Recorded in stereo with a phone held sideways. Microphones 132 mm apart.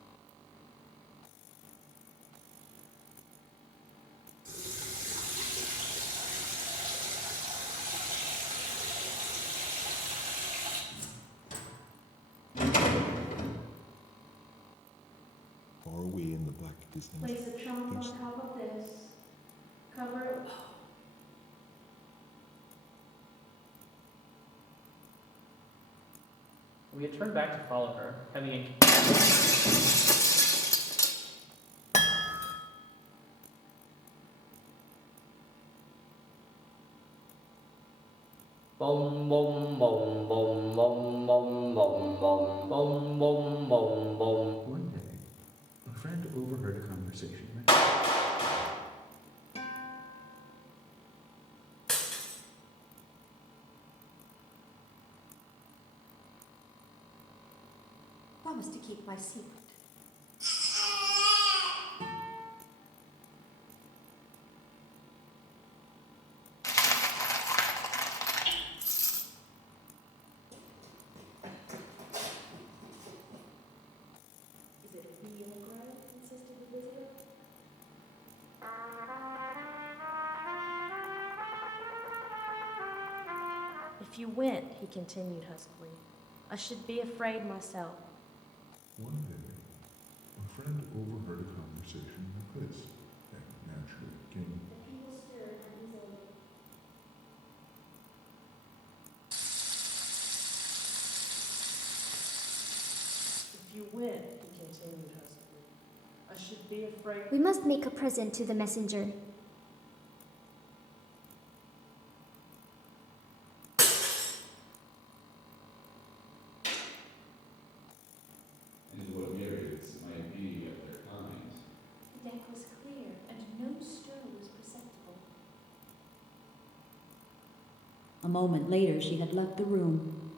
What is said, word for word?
Far away in the black distance. Place a trunk on top of this. Cover it. We had turned back to follow her, having a... Boom, boom, boom, boom, boom, boom, boom, boom, boom, boom, boom, boom. One day, a friend overheard a conversation. Promise to keep my secret. Is it real ground? Insisted the visitor. If you went, he continued huskily, I should be afraid myself. One day, a friend overheard a conversation like this, and naturally came. The people stirred uneasily. If you win, he continued huskily, I should be afraid. We must make a present to the messenger. A moment later, she had left the room.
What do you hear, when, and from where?
4.5 s a running tap: 70° right (ahead or behind), 3 m
10.9 s a cupboard door: 80° left, 2.5 m
12.6 s a rattle: 80° left, 2.5 m
15.8 s a man speaking: 55° left (ahead or behind), 0.7 m
17.2 s a woman speaking: centre (ahead or behind), 6 m
20.4 s whispering: 45° left (ahead or behind), 1.6 m
26.9 s a man speaking: 25° right (ahead or behind), 2.5 m
28.8 s breaking glass: 25° left (ahead or behind), 1.0 m
31.9 s a chime: 55° left (ahead or behind), 1.5 m
38.8 s singing: 10° right (ahead or behind), 1.4 m
44.6 s a man speaking: 25° right (ahead or behind), 2.5 m
47.7 s a clap: 45° left (ahead or behind), 2.5 m
49.5 s a guitar: 45° left (ahead or behind), 1.5 m
51.9 s breaking glass: 5° left (ahead or behind), 2.5 m
58.4 s a woman speaking: 30° left (ahead or behind), 1.8 m
60.4 s a baby crying: 25° right (ahead or behind), 5.5 m
62.0 s a guitar: 70° right (ahead or behind), 3.5 m
66.6 s a dropped coin: 25° left (ahead or behind), 1.1 m
68.5 s hammering: 80° right, 3 m
70.5 s running footsteps: 55° right (ahead or behind), 2.5 m; by 73.4 s 60° right (ahead or behind), 4 m
74.8 s a woman speaking: 80° right, 5.5 m
78.6 s a trumpet: 25° right (ahead or behind), 1.0 m
84.0 s a woman speaking: 5° right (ahead or behind), 0.9 m
89.0 s a man speaking: 65° right (ahead or behind), 2 m
94.7 s a woman speaking: 60° left (ahead or behind), 4 m
99.3 s frying: 40° right (ahead or behind), 1.6 m
103.5 s a woman speaking: 30° right (ahead or behind), 3 m
107.3 s a woman speaking: 20° right (ahead or behind), 0.8 m
113.8 s breaking glass: 25° right (ahead or behind), 5 m
116.6 s a gunshot: 65° left (ahead or behind), 4 m
118.9 s a man speaking: 80° left, 7.5 m
122.1 s a woman speaking: 40° right (ahead or behind), 4 m
128.2 s a woman speaking: 55° left (ahead or behind), 1.2 m